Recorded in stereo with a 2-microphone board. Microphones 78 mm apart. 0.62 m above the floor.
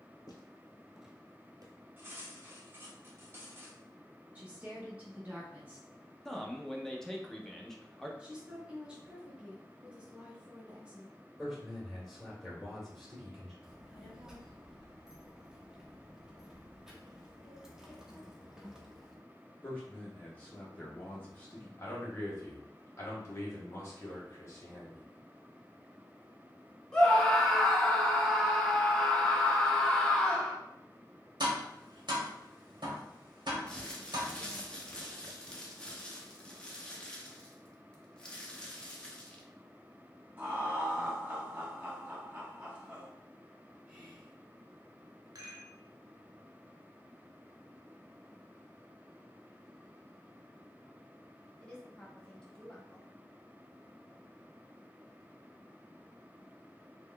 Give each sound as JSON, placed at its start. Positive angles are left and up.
{"t": 0.3, "sound": "footsteps", "side_deg": 50, "distance_m": 1.0}
{"t": 2.0, "sound": "cutlery clinking", "side_deg": -30, "distance_m": 0.9}
{"t": 4.3, "sound": "a woman speaking", "side_deg": -20, "distance_m": 0.6}
{"t": 6.2, "sound": "a man speaking", "side_deg": 5, "distance_m": 0.5}
{"t": 8.2, "sound": "a woman speaking", "side_deg": -15, "distance_m": 1.0}
{"t": 11.4, "sound": "a man speaking", "side_deg": 0, "distance_m": 1.6}
{"t": 13.6, "sound": "a child speaking", "side_deg": -5, "distance_m": 0.7}
{"t": 19.6, "sound": "a man speaking", "side_deg": 25, "distance_m": 1.3}
{"t": 21.8, "sound": "a man speaking", "side_deg": 35, "distance_m": 1.4}
{"t": 26.9, "sound": "a scream", "side_deg": 10, "distance_m": 0.9}
{"t": 31.4, "sound": "tapping", "side_deg": -70, "distance_m": 1.1}
{"t": 33.7, "sound": "crumpling", "side_deg": 10, "distance_m": 0.7}
{"t": 40.4, "sound": "laughter", "side_deg": -25, "distance_m": 0.7}
{"t": 43.9, "sound": "whispering", "side_deg": -5, "distance_m": 1.9}
{"t": 45.4, "sound": "a rattle", "side_deg": -55, "distance_m": 0.7}
{"t": 51.6, "sound": "a woman speaking", "side_deg": 10, "distance_m": 0.9}